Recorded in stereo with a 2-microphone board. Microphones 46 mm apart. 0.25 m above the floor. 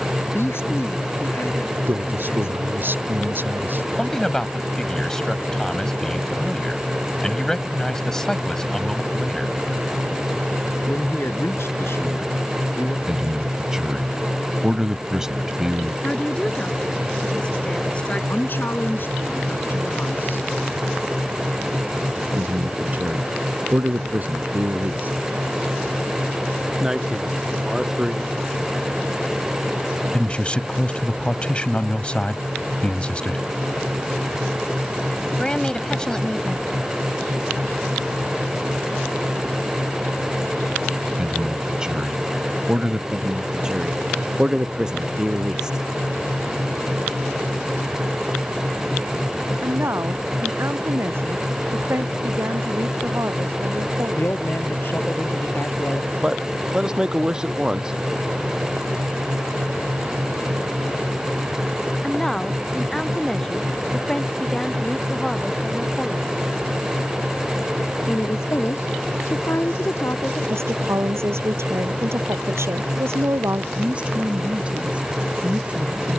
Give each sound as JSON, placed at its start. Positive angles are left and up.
{"t": 0.3, "sound": "a man speaking", "side_deg": 65}
{"t": 1.9, "sound": "a man speaking", "side_deg": -45}
{"t": 4.0, "sound": "a man speaking", "side_deg": 10}
{"t": 10.9, "sound": "a man speaking", "side_deg": 70}
{"t": 13.1, "sound": "a man speaking", "side_deg": -15}
{"t": 16.0, "sound": "a woman speaking", "side_deg": 25}
{"t": 18.3, "sound": "a woman speaking", "side_deg": 50}
{"t": 22.4, "sound": "a man speaking", "side_deg": -40}
{"t": 26.8, "sound": "a man speaking", "side_deg": -10}
{"t": 30.1, "sound": "a man speaking", "side_deg": 25}
{"t": 35.4, "sound": "a woman speaking", "side_deg": 15}
{"t": 41.2, "sound": "a man speaking", "side_deg": -20}
{"t": 43.1, "sound": "a man speaking", "side_deg": -15}
{"t": 49.6, "sound": "a woman speaking", "side_deg": -60}
{"t": 54.2, "sound": "a man speaking", "side_deg": 50}
{"t": 56.2, "sound": "a man speaking", "side_deg": -20}
{"t": 62.0, "sound": "a woman speaking", "side_deg": 10}
{"t": 68.1, "sound": "a woman speaking", "side_deg": 70}
{"t": 70.5, "sound": "a woman speaking", "side_deg": -70}
{"t": 73.8, "sound": "a woman speaking", "side_deg": -25}